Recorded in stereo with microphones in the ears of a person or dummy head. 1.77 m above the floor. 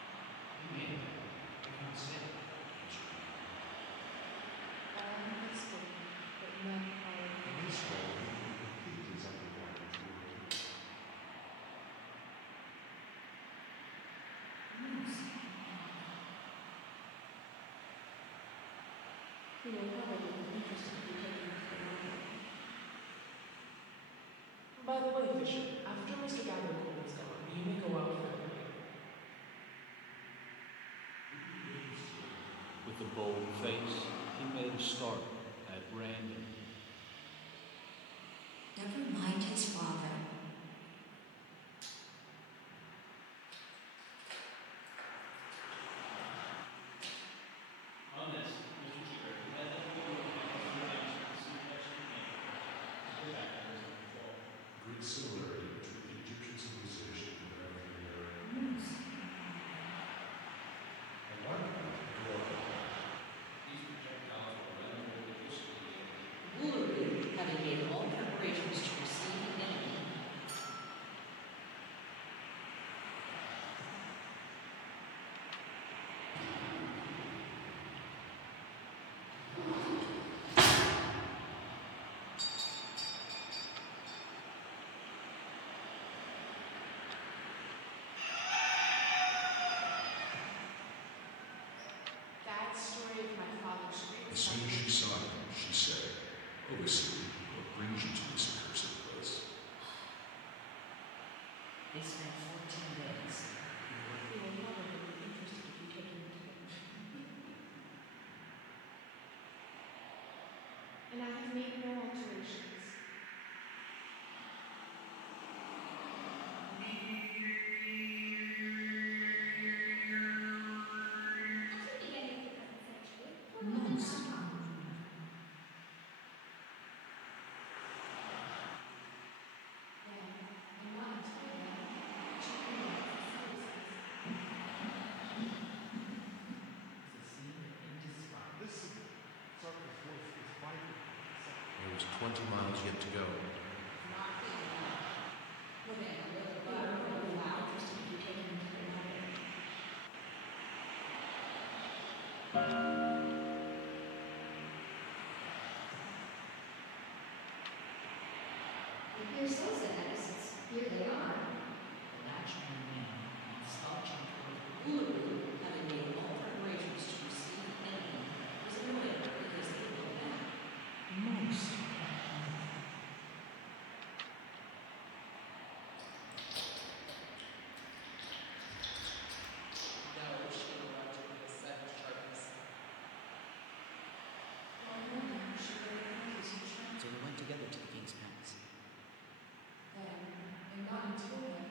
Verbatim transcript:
Amen. We can't say I am this holy, but none higher than this holy, complete is underground to you. He will probably be interested in taking us around. By the way, Fisher, after Mister Gathercole is gone, you may go out for a night. With a bold face, he made a start at random. Never mind his father. On this, Mister Cheever, he had that video of the suggestion and go back to his own fall. Great similarity between the Egyptian civilization and the African era. And why not go on? These projectiles were relevant to history. Uluru, having made all preparations to receive the enemy, as soon as she saw him, she said, "Oh, Vasily, what brings you to this accursed place?" They spent fourteen days. They will probably be interested if you take him to them. And I have made no alterations. There was twenty miles yet to go. If you're socialists, here they are. The natural man and slouching toward Uluru, having made all preparations to receive the enemy, was annoyed because they were going back. Most. No, she will want to be a set of sharpness. So we went together to the king's palace. Then, and not until then,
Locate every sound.
0.6 s a man speaking: 40° left (ahead or behind), 1.9 m
4.9 s a woman speaking: 30° right (ahead or behind), 0.8 m
7.5 s a man speaking: 10° left (ahead or behind), 1.0 m
10.5 s a snare drum: 45° right (ahead or behind), 1.0 m
14.7 s a woman speaking: 80° left, 2 m
19.6 s a woman speaking: 20° left (ahead or behind), 0.7 m
24.8 s a woman speaking: 10° right (ahead or behind), 1.5 m
31.3 s a man speaking: 75° left (ahead or behind), 2.5 m
32.9 s a man speaking: 5° right (ahead or behind), 0.7 m
38.8 s a woman speaking: 65° right (ahead or behind), 1.1 m
41.8 s a squeak: 30° right (ahead or behind), 1.1 m
48.1 s a man speaking: 50° left (ahead or behind), 2.0 m
54.8 s a man speaking: 60° left (ahead or behind), 2 m
58.4 s a woman speaking: 25° left (ahead or behind), 2.5 m
61.3 s a man speaking: 40° left (ahead or behind), 2 m
63.6 s a man speaking: 65° left (ahead or behind), 2.5 m
66.4 s a woman speaking: 25° left (ahead or behind), 1.8 m
70.5 s a bell: 25° right (ahead or behind), 1.8 m
76.3 s a drawer: 20° right (ahead or behind), 0.9 m
82.4 s a bell: 20° left (ahead or behind), 0.9 m
88.2 s a bird: 55° left (ahead or behind), 2.5 m
92.4 s a woman speaking: 10° right (ahead or behind), 1.2 m
94.3 s a man speaking: 50° left (ahead or behind), 0.9 m
99.8 s whispering: 25° left (ahead or behind), 2 m
101.9 s a man speaking: 10° right (ahead or behind), 0.8 m
104.3 s a woman speaking: 20° right (ahead or behind), 0.7 m
106.6 s a giggle: 15° left (ahead or behind), 1.4 m
111.1 s a woman speaking: 5° right (ahead or behind), 0.8 m
116.6 s singing: 65° left (ahead or behind), 2.5 m
121.7 s a woman speaking: 55° left (ahead or behind), 2.5 m
123.6 s a woman speaking: 35° left (ahead or behind), 0.9 m
130.0 s a woman speaking: 75° left (ahead or behind), 2.5 m
134.2 s footsteps: 25° left (ahead or behind), 2.0 m; by 136.6 s 50° left (ahead or behind), 4 m
137.0 s a man speaking: 45° left (ahead or behind), 1.9 m
138.6 s a man speaking: 10° right (ahead or behind), 0.6 m
141.8 s a man speaking: 55° left (ahead or behind), 0.7 m
143.9 s a woman speaking: 15° right (ahead or behind), 0.7 m
146.7 s a woman speaking: 40° right (ahead or behind), 1.4 m
152.5 s a guitar: 30° left (ahead or behind), 0.7 m
159.1 s a woman speaking: 75° left (ahead or behind), 1.8 m
162.1 s a man speaking: 50° left (ahead or behind), 1.6 m
164.7 s a woman speaking: 75° right (ahead or behind), 1.5 m
171.1 s a woman speaking: 5° right (ahead or behind), 1.0 m
176.0 s chewing: 50° left (ahead or behind), 1.1 m
180.0 s a woman speaking: 45° right (ahead or behind), 1.0 m
184.8 s a woman speaking: 85° left, 2 m
187.0 s a man speaking: 55° right (ahead or behind), 0.5 m
189.9 s a woman speaking: 50° right (ahead or behind), 2.5 m